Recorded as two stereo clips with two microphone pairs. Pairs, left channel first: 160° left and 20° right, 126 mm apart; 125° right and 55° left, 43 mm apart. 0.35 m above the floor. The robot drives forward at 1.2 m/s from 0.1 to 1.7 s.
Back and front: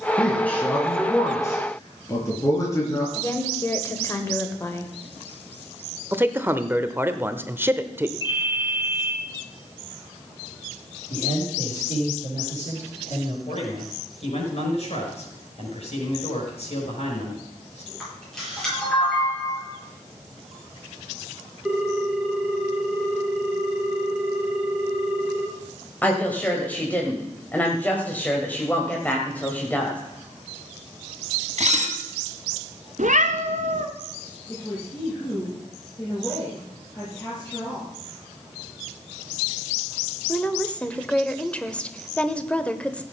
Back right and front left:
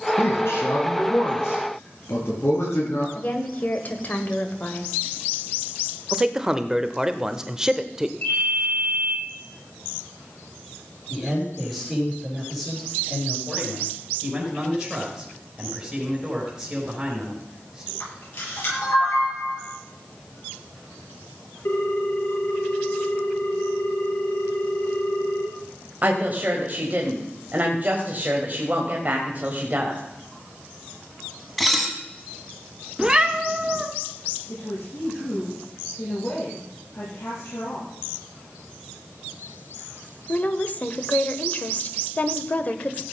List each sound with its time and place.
0.2 s a man speaking: 115° right, 4 m; by 3.0 s 135° right, 5 m
3.1 s a woman speaking: 140° right, 1.6 m
6.1 s a man speaking: 15° left, 0.8 m
8.2 s a ringtone: 85° right, 8.5 m
11.1 s a man speaking: 145° left, 7 m
13.5 s a man speaking: 130° left, 5.5 m
18.0 s a camera shutter: 110° right, 9 m
21.6 s a ringtone: 105° right, 2.5 m
26.0 s a woman speaking: 90° left, 1.9 m
31.6 s dishes clattering: 40° right, 1.7 m
33.0 s a cat meowing: 15° right, 1.3 m
34.5 s a woman speaking: 130° right, 8.5 m
40.3 s a woman speaking: 125° right, 0.9 m